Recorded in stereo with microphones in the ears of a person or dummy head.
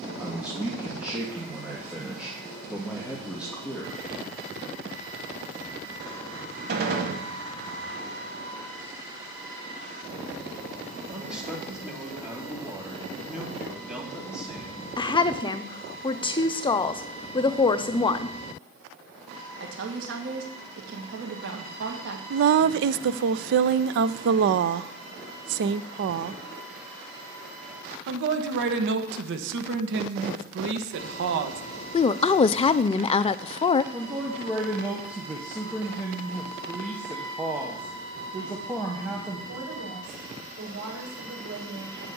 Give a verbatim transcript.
I was weak and shaky when I finished, but my head was clear. Unstuck his nose out of the water, Pinocchio knelt on the sand. Ahead of him were two stalls with a horse in one. I tell you, Sanders, it can cover the ground far back. Love is the fulfilling of the law. Saint Paul. I'm going to write a note to the superintendent of police at Hawes. We were always having them out at the fort. I'm going to write a note to the superintendent of police at Hawes. There's a farm half a... For the rest, the waters of the William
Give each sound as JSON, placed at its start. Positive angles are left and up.
{"t": 0.2, "sound": "a man speaking", "side_deg": -5, "distance_m": 2.5}
{"t": 6.7, "sound": "a gunshot", "side_deg": -55, "distance_m": 2.5}
{"t": 11.1, "sound": "a man speaking", "side_deg": 0, "distance_m": 3.5}
{"t": 15.0, "sound": "a woman speaking", "side_deg": 25, "distance_m": 0.7}
{"t": 19.6, "sound": "a woman speaking", "side_deg": -65, "distance_m": 2.5}
{"t": 22.3, "sound": "a woman speaking", "side_deg": -60, "distance_m": 0.6}
{"t": 28.1, "sound": "a man speaking", "side_deg": -65, "distance_m": 1.4}
{"t": 31.9, "sound": "a woman speaking", "side_deg": 35, "distance_m": 0.5}
{"t": 33.9, "sound": "a man speaking", "side_deg": -5, "distance_m": 1.5}
{"t": 39.5, "sound": "a woman speaking", "side_deg": -70, "distance_m": 5.5}